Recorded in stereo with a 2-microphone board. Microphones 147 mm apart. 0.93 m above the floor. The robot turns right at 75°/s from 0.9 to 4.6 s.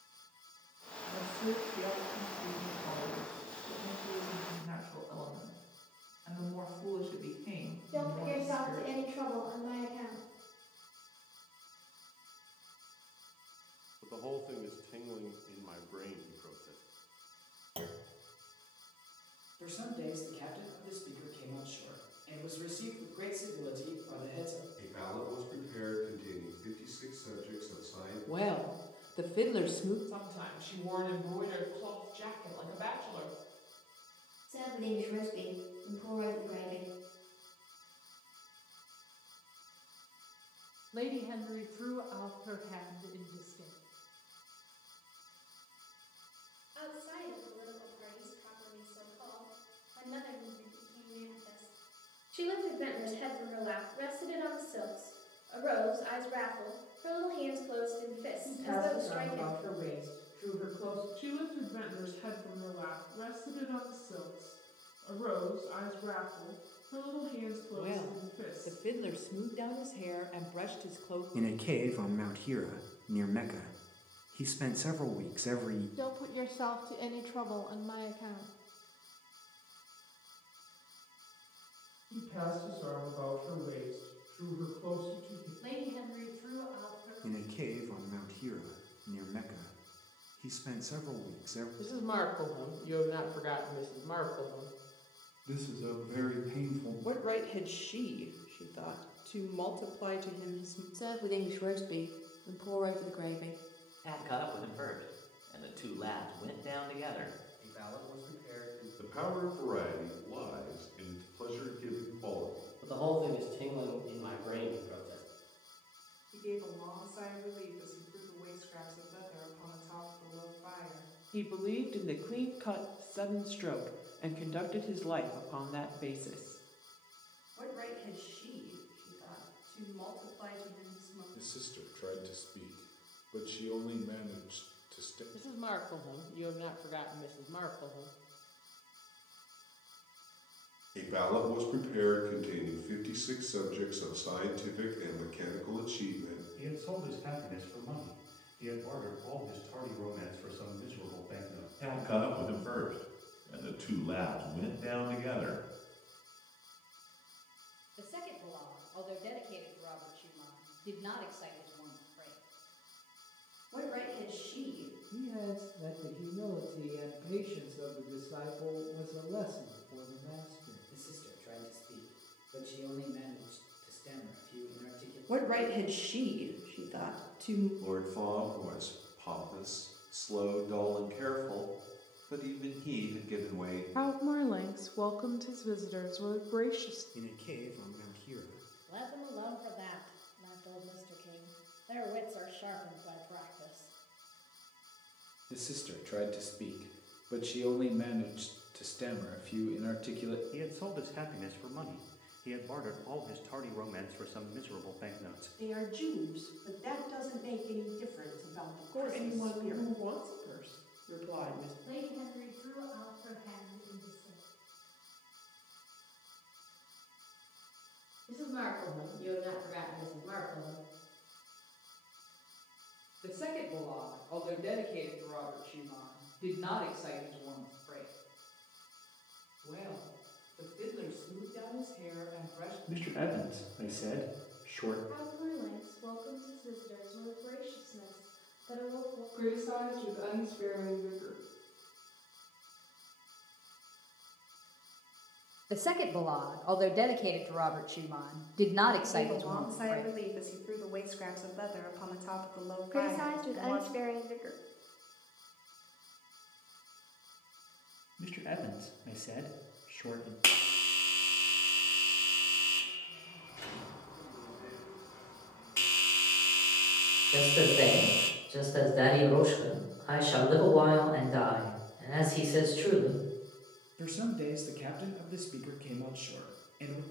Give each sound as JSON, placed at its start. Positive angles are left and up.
{"t": 1.1, "sound": "a woman speaking", "azimuth_deg": -85, "distance_m": 3.0}
{"t": 7.9, "sound": "a woman speaking", "side_deg": -50, "distance_m": 2.0}
{"t": 14.0, "sound": "a man speaking", "side_deg": -15, "distance_m": 0.7}
{"t": 17.8, "sound": "a clunk", "side_deg": -40, "distance_m": 0.5}
{"t": 19.6, "sound": "a man speaking", "side_deg": -40, "distance_m": 3.0}
{"t": 24.8, "sound": "a man speaking", "side_deg": 0, "distance_m": 3.5}
{"t": 28.3, "sound": "a woman speaking", "side_deg": 35, "distance_m": 0.8}
{"t": 30.1, "sound": "a woman speaking", "side_deg": -20, "distance_m": 3.5}
{"t": 34.5, "sound": "a woman speaking", "side_deg": -45, "distance_m": 2.5}
{"t": 40.9, "sound": "a woman speaking", "side_deg": -25, "distance_m": 1.0}
{"t": 46.8, "sound": "a woman speaking", "side_deg": -50, "distance_m": 2.5}
{"t": 52.3, "sound": "a woman speaking", "side_deg": -65, "distance_m": 1.7}
{"t": 58.5, "sound": "a woman speaking", "side_deg": 10, "distance_m": 2.5}
{"t": 61.2, "sound": "a woman speaking", "side_deg": 45, "distance_m": 1.0}
{"t": 67.8, "sound": "a woman speaking", "side_deg": 55, "distance_m": 0.7}
{"t": 71.3, "sound": "a man speaking", "side_deg": -15, "distance_m": 0.6}
{"t": 76.0, "sound": "a woman speaking", "side_deg": 30, "distance_m": 0.5}
{"t": 82.1, "sound": "a woman speaking", "side_deg": -35, "distance_m": 3.5}
{"t": 85.6, "sound": "a woman speaking", "side_deg": -65, "distance_m": 2.5}
{"t": 87.2, "sound": "a man speaking", "side_deg": -25, "distance_m": 0.7}
{"t": 91.8, "sound": "a woman speaking", "side_deg": 30, "distance_m": 0.9}
{"t": 95.5, "sound": "a man speaking", "side_deg": -60, "distance_m": 1.4}
{"t": 97.0, "sound": "a woman speaking", "side_deg": 50, "distance_m": 0.8}
{"t": 100.9, "sound": "a woman speaking", "side_deg": 25, "distance_m": 0.7}
{"t": 104.0, "sound": "a man speaking", "side_deg": 20, "distance_m": 1.1}
{"t": 107.6, "sound": "a man speaking", "side_deg": -10, "distance_m": 3.5}
{"t": 109.0, "sound": "a man speaking", "side_deg": 10, "distance_m": 1.9}
{"t": 112.8, "sound": "a man speaking", "side_deg": -40, "distance_m": 1.4}
{"t": 116.3, "sound": "a woman speaking", "side_deg": -10, "distance_m": 3.0}
{"t": 121.3, "sound": "a woman speaking", "side_deg": 10, "distance_m": 0.9}
{"t": 127.6, "sound": "a woman speaking", "side_deg": 0, "distance_m": 3.5}
{"t": 131.3, "sound": "a man speaking", "side_deg": 30, "distance_m": 0.9}
{"t": 135.3, "sound": "a woman speaking", "side_deg": 45, "distance_m": 0.5}
{"t": 140.9, "sound": "a man speaking", "side_deg": -55, "distance_m": 1.4}
{"t": 146.6, "sound": "a man speaking", "side_deg": -30, "distance_m": 2.5}
{"t": 151.8, "sound": "a man speaking", "side_deg": -5, "distance_m": 3.0}
{"t": 158.0, "sound": "a woman speaking", "side_deg": -50, "distance_m": 1.2}
{"t": 163.7, "sound": "a woman speaking", "side_deg": -30, "distance_m": 3.0}
{"t": 165.1, "sound": "a man speaking", "side_deg": -30, "distance_m": 0.9}
{"t": 170.9, "sound": "a man speaking", "side_deg": 10, "distance_m": 3.0}
{"t": 175.3, "sound": "a woman speaking", "side_deg": -60, "distance_m": 1.1}
{"t": 177.8, "sound": "a man speaking", "side_deg": -20, "distance_m": 1.3}
{"t": 183.9, "sound": "a woman speaking", "side_deg": 25, "distance_m": 0.5}
{"t": 187.1, "sound": "a man speaking", "side_deg": 60, "distance_m": 0.6}
{"t": 188.9, "sound": "a woman speaking", "side_deg": -55, "distance_m": 0.8}
{"t": 195.5, "sound": "a man speaking", "side_deg": 0, "distance_m": 0.8}
{"t": 200.5, "sound": "a man speaking", "side_deg": -15, "distance_m": 0.8}
{"t": 205.6, "sound": "a woman speaking", "side_deg": 5, "distance_m": 2.5}
{"t": 208.9, "sound": "a woman speaking", "side_deg": -65, "distance_m": 1.1}
{"t": 211.8, "sound": "a woman speaking", "side_deg": -20, "distance_m": 3.0}
{"t": 218.3, "sound": "a woman speaking", "side_deg": 5, "distance_m": 3.0}
{"t": 223.2, "sound": "a woman speaking", "side_deg": 10, "distance_m": 1.1}
{"t": 229.6, "sound": "a woman speaking", "side_deg": -15, "distance_m": 3.5}
{"t": 232.9, "sound": "a man speaking", "side_deg": 15, "distance_m": 1.0}
{"t": 235.1, "sound": "a woman speaking", "side_deg": 25, "distance_m": 1.2}
{"t": 239.3, "sound": "a woman speaking", "side_deg": -10, "distance_m": 2.5}
{"t": 245.7, "sound": "a woman speaking", "side_deg": -25, "distance_m": 0.5}
{"t": 249.0, "sound": "a woman speaking", "side_deg": 10, "distance_m": 1.0}
{"t": 252.9, "sound": "a woman speaking", "side_deg": -10, "distance_m": 1.0}
{"t": 258.2, "sound": "a man speaking", "side_deg": 75, "distance_m": 0.8}
{"t": 260.4, "sound": "a bell", "side_deg": 15, "distance_m": 0.9}
{"t": 267.3, "sound": "a man speaking", "side_deg": -15, "distance_m": 3.5}
{"t": 274.0, "sound": "a man speaking", "side_deg": -70, "distance_m": 0.7}